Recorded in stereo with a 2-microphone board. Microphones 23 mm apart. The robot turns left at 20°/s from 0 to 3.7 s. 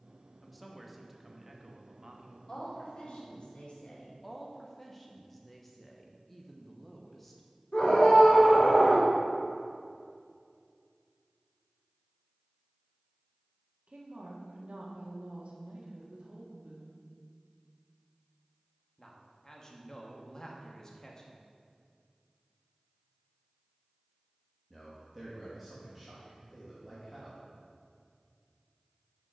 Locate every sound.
0.4 s a man speaking: 5° left, 1.0 m; by 2.4 s 35° right, 1.0 m
2.5 s a woman speaking: 35° left (ahead or behind), 2.5 m; by 4.1 s 60° left (ahead or behind), 2.5 m
4.2 s a woman speaking: 5° left (ahead or behind), 0.8 m
7.7 s a scream: 55° left (ahead or behind), 3 m
13.9 s a woman speaking: 70° right (ahead or behind), 1.5 m
19.0 s a man speaking: 25° left (ahead or behind), 1.3 m
24.7 s a man speaking: 10° right (ahead or behind), 1.5 m